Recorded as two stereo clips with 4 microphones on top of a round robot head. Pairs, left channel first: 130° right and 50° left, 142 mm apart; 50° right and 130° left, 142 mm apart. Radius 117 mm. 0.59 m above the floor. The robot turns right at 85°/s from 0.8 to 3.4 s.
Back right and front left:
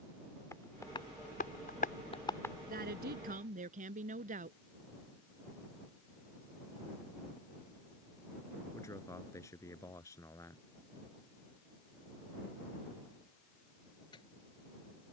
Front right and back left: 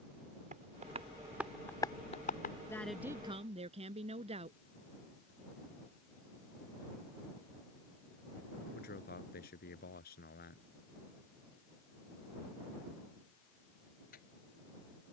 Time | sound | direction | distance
0.5 | tapping | 160° left | ?
2.7 | a woman speaking | 25° left | ?
8.7 | a man speaking | 60° right | ?
14.1 | a microwave | 70° right | ?